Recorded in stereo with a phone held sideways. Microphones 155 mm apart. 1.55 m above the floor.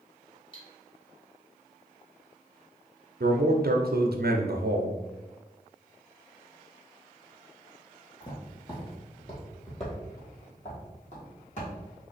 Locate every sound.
0.5 s cutlery clinking: 30° left (ahead or behind), 1.8 m
3.2 s a man speaking: 85° right, 0.7 m
8.2 s footsteps: 30° left (ahead or behind), 1.7 m; by 11.7 s 50° left (ahead or behind), 3 m